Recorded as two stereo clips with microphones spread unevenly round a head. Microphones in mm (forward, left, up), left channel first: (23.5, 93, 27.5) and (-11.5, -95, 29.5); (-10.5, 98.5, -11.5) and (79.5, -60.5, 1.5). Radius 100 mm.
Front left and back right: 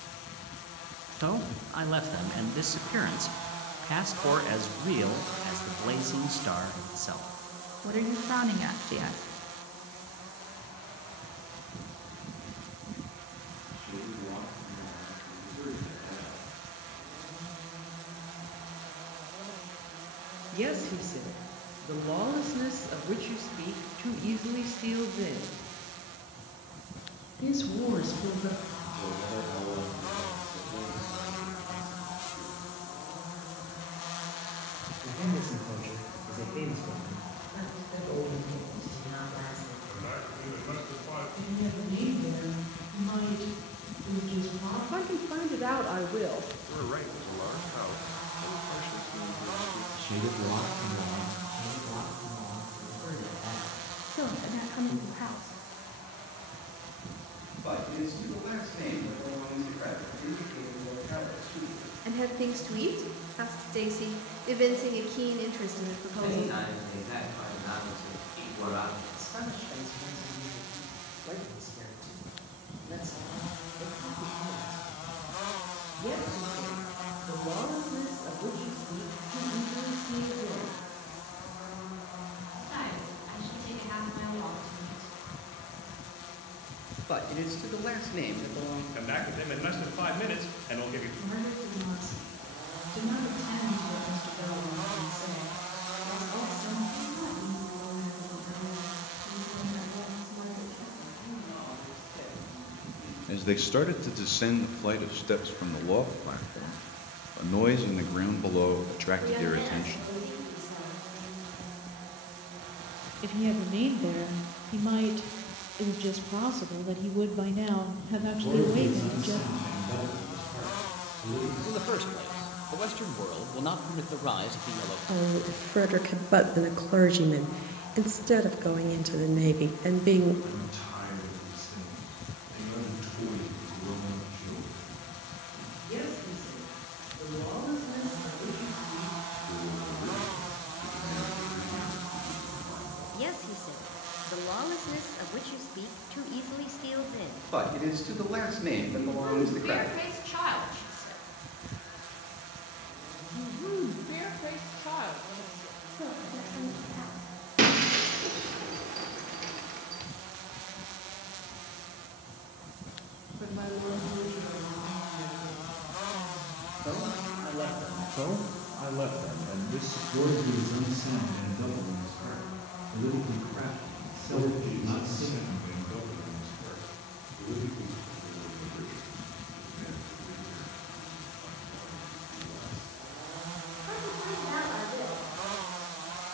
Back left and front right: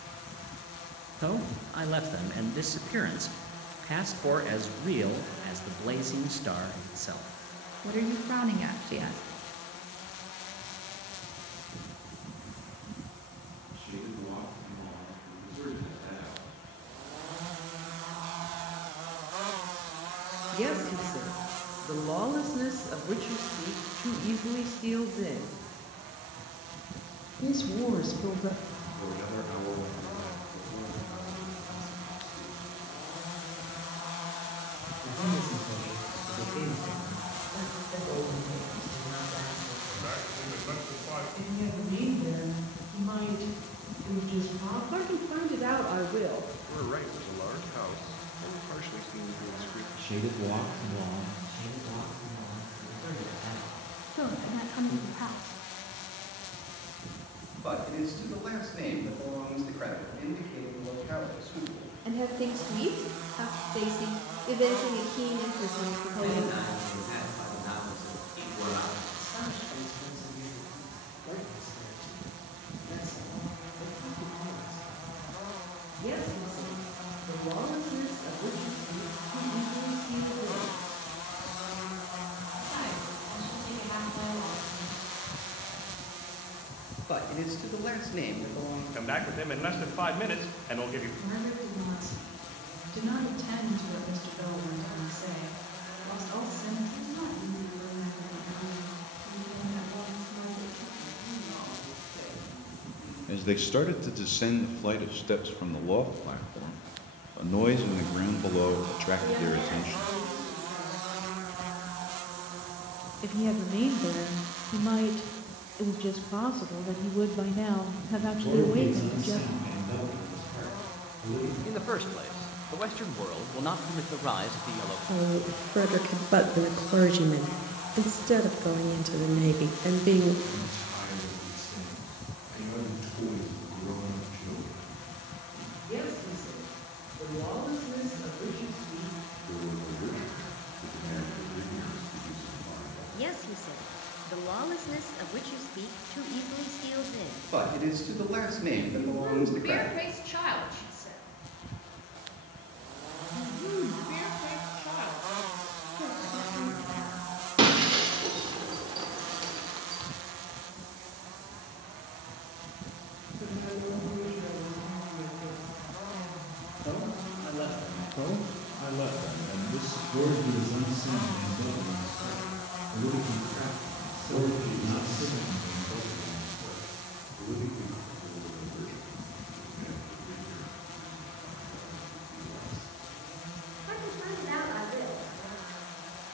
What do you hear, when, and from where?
1.2 s a man speaking: 105° right, 0.6 m
7.8 s a woman speaking: 105° right, 0.7 m
13.7 s a man speaking: 80° right, 1.8 m
20.5 s a woman speaking: 150° right, 0.9 m
27.4 s a woman speaking: 55° left, 1.1 m
28.8 s a man speaking: 135° left, 1.9 m
35.0 s a man speaking: straight behind, 2 m
37.5 s a woman speaking: 35° left, 4.5 m
39.9 s a man speaking: 20° left, 5 m
41.4 s a woman speaking: 15° left, 5 m
44.9 s a woman speaking: 20° right, 0.7 m
46.7 s a man speaking: 100° left, 0.8 m
49.9 s a man speaking: 115° right, 0.8 m
51.4 s a man speaking: 20° right, 3.5 m
54.1 s a woman speaking: 120° left, 0.7 m
57.6 s a man speaking: 30° left, 4.5 m
62.0 s a woman speaking: 125° right, 0.8 m
66.2 s a man speaking: 95° left, 3 m
69.2 s a man speaking: 175° right, 2.5 m
76.0 s a woman speaking: 20° right, 1.6 m
82.6 s a woman speaking: 55° left, 4 m
87.1 s a man speaking: 100° left, 1.0 m
88.9 s a man speaking: 40° left, 1.3 m
91.2 s a woman speaking: 40° right, 2.5 m
96.9 s a woman speaking: 90° right, 2 m
101.0 s a woman speaking: 130° left, 2.5 m
103.3 s a man speaking: 95° left, 0.6 m
109.2 s a woman speaking: 95° right, 2.0 m
113.2 s a woman speaking: 155° right, 0.8 m
118.4 s a man speaking: 15° right, 3 m
121.7 s a man speaking: 50° left, 0.7 m
125.1 s a woman speaking: 95° right, 0.5 m
130.4 s a man speaking: 85° left, 3.5 m
135.8 s a woman speaking: 40° left, 4 m
139.5 s a man speaking: 65° left, 1.9 m
143.1 s a woman speaking: 100° left, 0.6 m
147.5 s a man speaking: 15° right, 2.0 m
149.0 s a woman speaking: 80° left, 1.8 m
153.3 s a woman speaking: 140° left, 0.7 m
156.0 s a woman speaking: 10° right, 2 m
157.6 s breaking glass: 100° right, 0.8 m
163.4 s a woman speaking: 120° right, 1.5 m
166.8 s a man speaking: straight behind, 2.5 m
168.2 s a man speaking: straight behind, 0.9 m
170.1 s a man speaking: 105° right, 1.4 m
174.3 s a man speaking: 10° left, 3 m
178.2 s a man speaking: 75° left, 4 m
183.9 s a woman speaking: 25° right, 3 m